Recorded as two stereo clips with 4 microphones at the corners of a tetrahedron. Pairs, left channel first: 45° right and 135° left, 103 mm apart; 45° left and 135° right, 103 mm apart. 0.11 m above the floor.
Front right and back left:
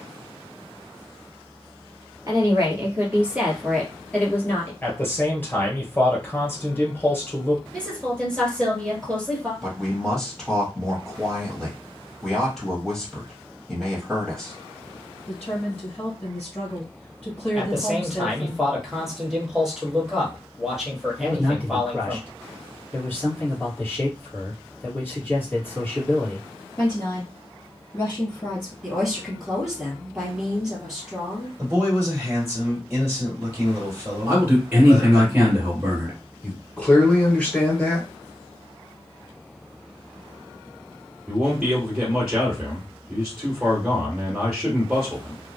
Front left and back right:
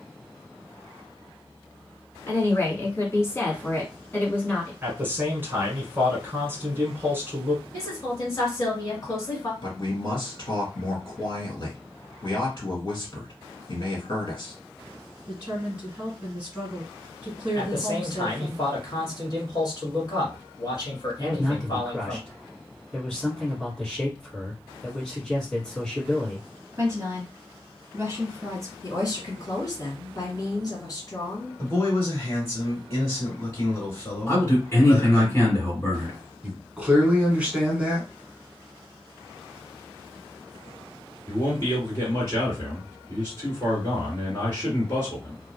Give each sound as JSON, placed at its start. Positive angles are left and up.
{"t": 2.3, "sound": "a woman speaking", "azimuth_deg": 100, "distance_m": 1.6}
{"t": 4.8, "sound": "a man speaking", "azimuth_deg": -90, "distance_m": 1.2}
{"t": 7.7, "sound": "a woman speaking", "azimuth_deg": 35, "distance_m": 1.7}
{"t": 9.6, "sound": "a man speaking", "azimuth_deg": 40, "distance_m": 1.4}
{"t": 15.3, "sound": "a woman speaking", "azimuth_deg": -80, "distance_m": 1.6}
{"t": 17.6, "sound": "a man speaking", "azimuth_deg": 55, "distance_m": 1.4}
{"t": 21.2, "sound": "a man speaking", "azimuth_deg": -25, "distance_m": 1.7}
{"t": 26.7, "sound": "a woman speaking", "azimuth_deg": -95, "distance_m": 1.8}
{"t": 28.8, "sound": "a woman speaking", "azimuth_deg": 55, "distance_m": 1.8}
{"t": 31.6, "sound": "a man speaking", "azimuth_deg": 75, "distance_m": 1.9}
{"t": 34.3, "sound": "a man speaking", "azimuth_deg": 80, "distance_m": 1.9}
{"t": 36.4, "sound": "a man speaking", "azimuth_deg": -90, "distance_m": 1.1}
{"t": 41.3, "sound": "a man speaking", "azimuth_deg": 70, "distance_m": 1.8}